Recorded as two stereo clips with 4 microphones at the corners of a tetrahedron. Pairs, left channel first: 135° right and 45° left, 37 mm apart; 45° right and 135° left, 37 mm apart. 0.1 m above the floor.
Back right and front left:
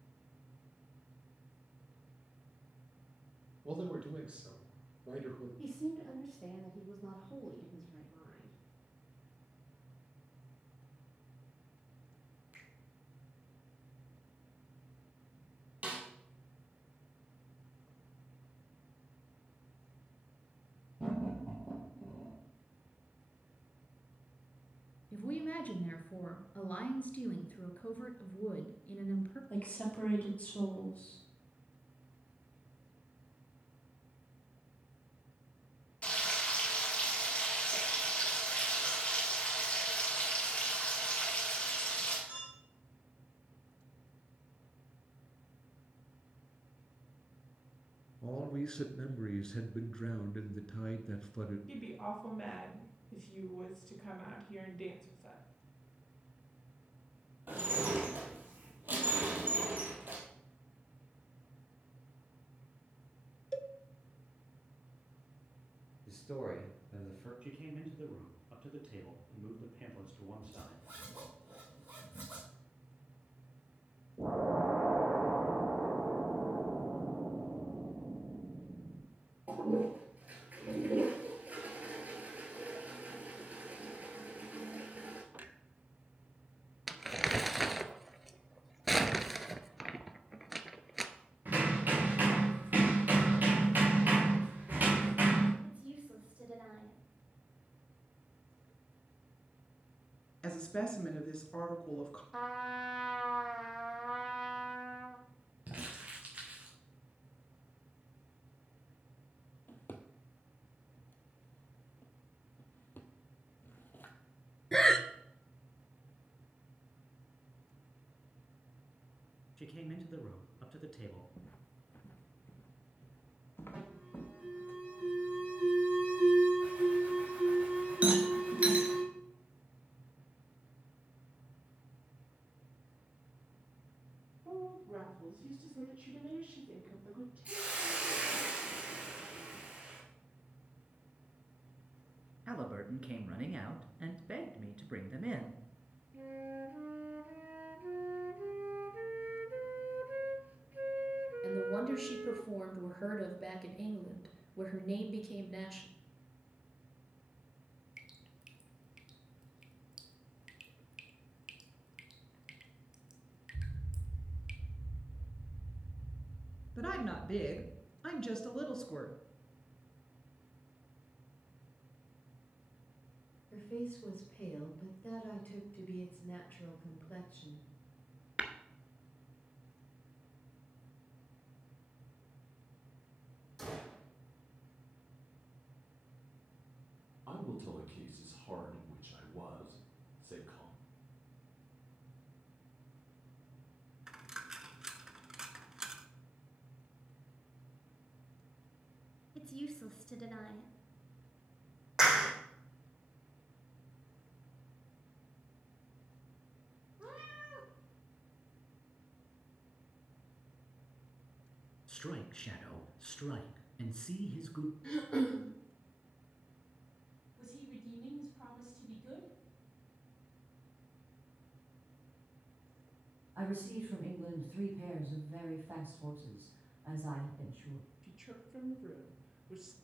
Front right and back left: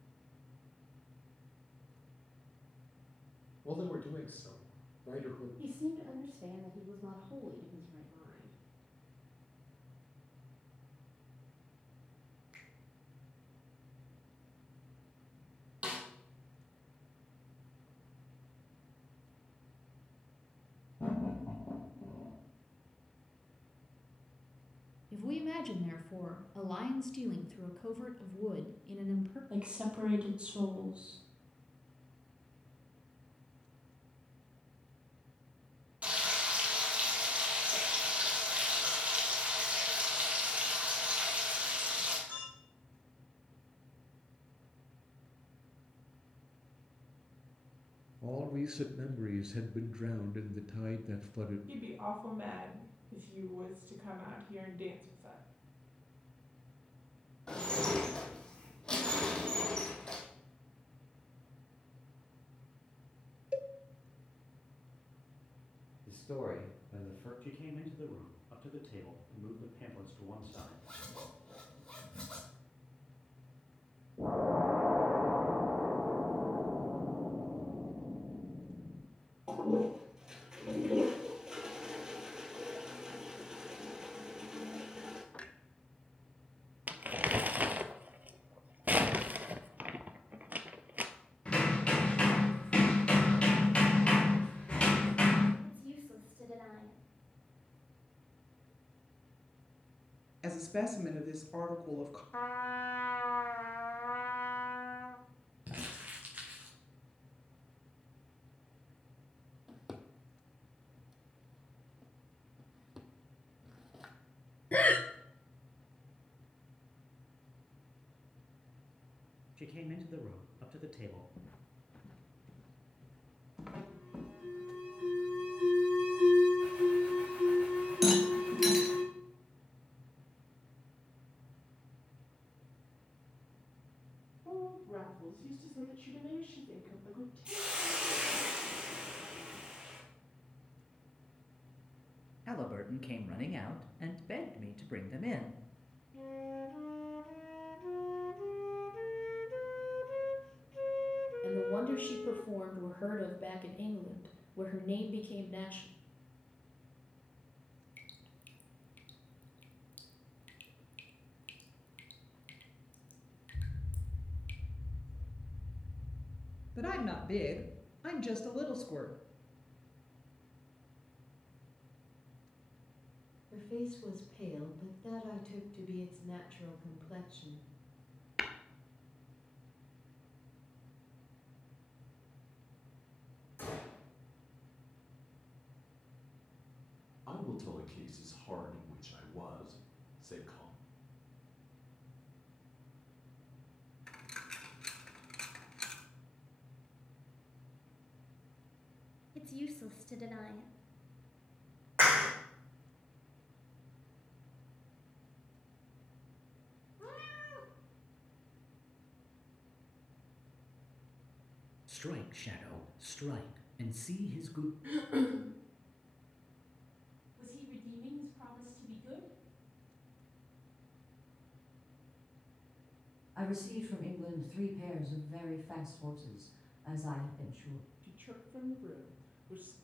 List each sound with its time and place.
3.6 s a man speaking: 10° right, 3 m
5.6 s a woman speaking: 140° left, 2.5 m
12.5 s a finger snap: 80° left, 3 m
15.8 s a snare drum: 85° left, 3 m
21.0 s laughter: 35° right, 3 m
25.1 s a woman speaking: 120° right, 1.5 m
29.5 s a woman speaking: 175° right, 3 m
36.0 s frying: 175° left, 3 m
42.3 s a clink: 85° left, 4 m
48.2 s a man speaking: straight behind, 1.2 m
51.7 s a woman speaking: 145° left, 2.5 m
57.5 s dishes clattering: 20° left, 2.5 m
63.5 s a cowbell: 160° left, 0.6 m
66.1 s a man speaking: 50° right, 2.5 m
67.4 s a man speaking: 10° right, 2.5 m
70.4 s a zipper: 25° left, 5.5 m
74.2 s an explosion: 85° left, 5.5 m
79.5 s a toilet flushing: 70° left, 1.4 m
85.3 s a clunk: 10° left, 0.6 m
86.9 s crumpling: 135° left, 0.6 m
91.5 s hammering: 15° left, 3.5 m
95.6 s a woman speaking: 95° left, 5.5 m
100.4 s a woman speaking: 160° right, 1.1 m
102.3 s a trumpet: 40° right, 1.0 m
105.7 s crumpling: 90° left, 3.5 m
109.7 s a drawer: 145° right, 1.0 m
114.7 s breathing: 65° right, 0.7 m
119.6 s a man speaking: 150° left, 1.4 m
121.4 s footsteps: 80° right, 0.6 m; by 124.7 s 150° right, 1.9 m
123.7 s an alarm: 85° left, 5.5 m
128.0 s a rattle: 55° left, 1.8 m
134.4 s a woman speaking: 10° left, 3 m
137.4 s a hiss: 80° left, 2.5 m
142.5 s a man speaking: 20° left, 1.2 m
146.1 s a flute: 25° left, 0.7 m
151.4 s a woman speaking: 45° right, 1.9 m
158.0 s dripping: 20° right, 1.0 m
163.5 s an explosion: 105° right, 2 m
166.8 s a woman speaking: 90° right, 1.3 m
173.5 s a woman speaking: 110° right, 2.5 m
178.4 s tapping: 65° left, 0.8 m
183.6 s a gunshot: 50° right, 3.5 m
187.3 s a man speaking: 35° left, 3.5 m
194.1 s a dropped coin: 5° right, 0.7 m
199.3 s a woman speaking: 90° right, 1.1 m
202.0 s a clap: 120° left, 4 m
207.0 s a cat meowing: 15° right, 3.5 m
211.9 s a man speaking: 125° right, 1.2 m
214.8 s throat clearing: 160° left, 2.5 m
217.4 s a woman speaking: 115° left, 4 m
223.3 s a woman speaking: 60° left, 5 m
228.0 s a woman speaking: 125° left, 2 m